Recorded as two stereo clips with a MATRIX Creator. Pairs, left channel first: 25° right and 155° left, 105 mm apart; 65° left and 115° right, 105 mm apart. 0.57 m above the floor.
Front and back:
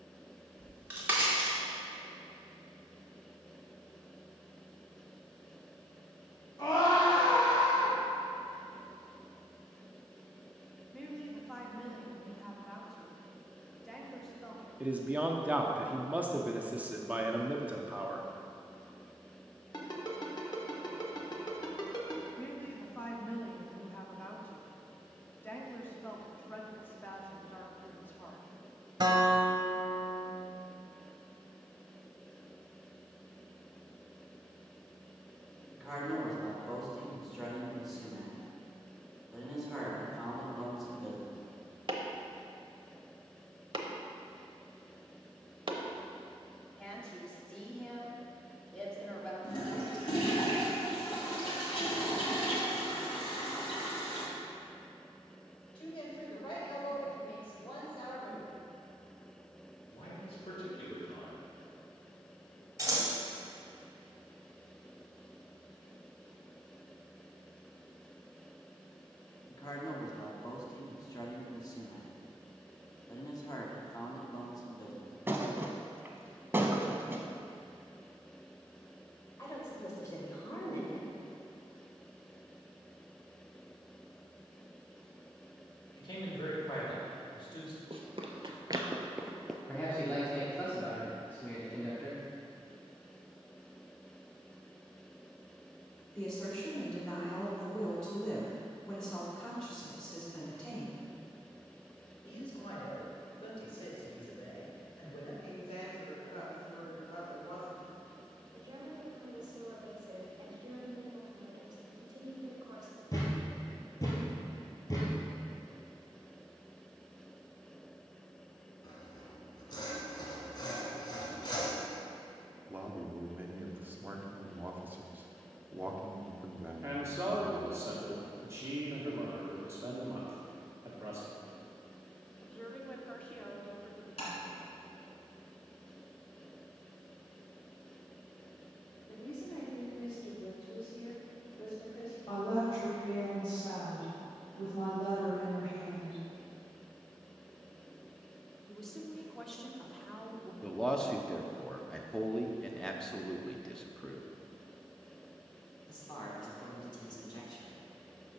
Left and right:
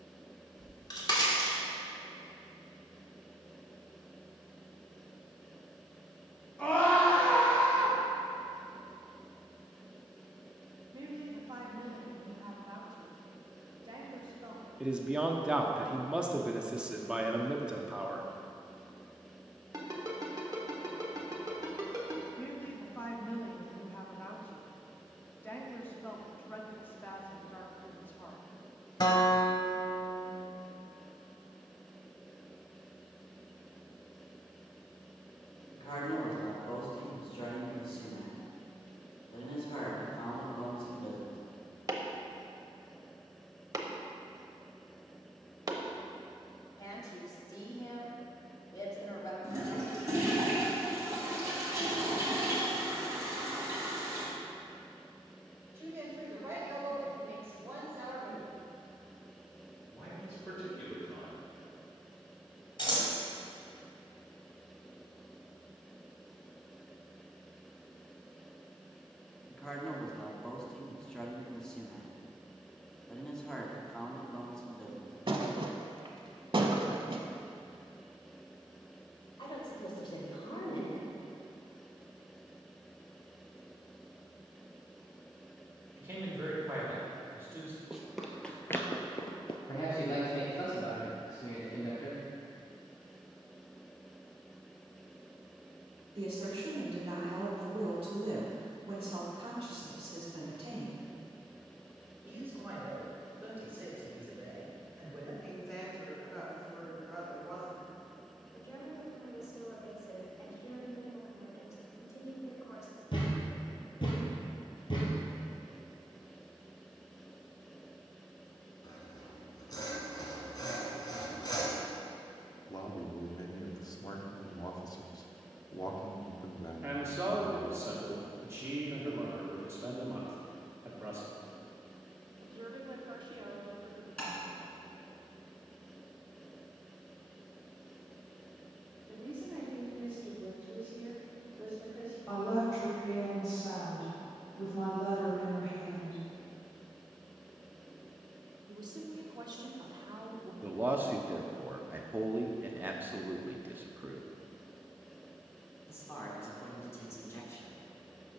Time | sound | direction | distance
0.6 | a crack | 95° left | 1.7 m
6.6 | a scream | 5° right | 1.4 m
10.9 | a woman speaking | 110° right | 1.2 m
14.8 | a man speaking | 170° right | 0.6 m
19.7 | a ringtone | 65° right | 1.1 m
22.4 | a woman speaking | 20° left | 0.9 m
29.0 | a guitar | 110° left | 0.8 m
35.7 | a man speaking | 70° left | 1.9 m
41.9 | chopping | 165° right | 0.7 m
46.8 | a woman speaking | 55° left | 1.4 m
49.4 | a toilet flushing | 55° right | 2 m
55.8 | a woman speaking | 50° right | 2.5 m
59.9 | a man speaking | 5° right | 2 m
62.8 | scissors | 100° left | 1.8 m
69.5 | a man speaking | 10° right | 0.9 m
75.3 | a thud | 140° right | 0.7 m
79.4 | a woman speaking | 35° left | 1.9 m
86.0 | a man speaking | 50° right | 2 m
87.9 | running footsteps | 165° left | 1.1 m
89.7 | a man speaking | 45° left | 1.1 m
96.2 | a woman speaking | 90° right | 1.5 m
102.3 | a man speaking | 45° right | 2.5 m
105.4 | a woman speaking | 20° right | 2.5 m
108.5 | a woman speaking | 120° left | 1.7 m
113.1 | a thud | 30° left | 1.7 m
118.8 | sawing | 20° left | 1.4 m
122.7 | a man speaking | 95° left | 0.7 m
126.8 | a man speaking | 160° right | 1.5 m
132.4 | a woman speaking | 95° right | 0.8 m
134.2 | tapping | 10° right | 2 m
139.1 | a woman speaking | 50° right | 1.2 m
142.3 | a woman speaking | 10° left | 2 m
148.7 | a woman speaking | 110° right | 0.8 m
150.6 | a man speaking | 95° right | 0.6 m
155.9 | a man speaking | 10° left | 1.5 m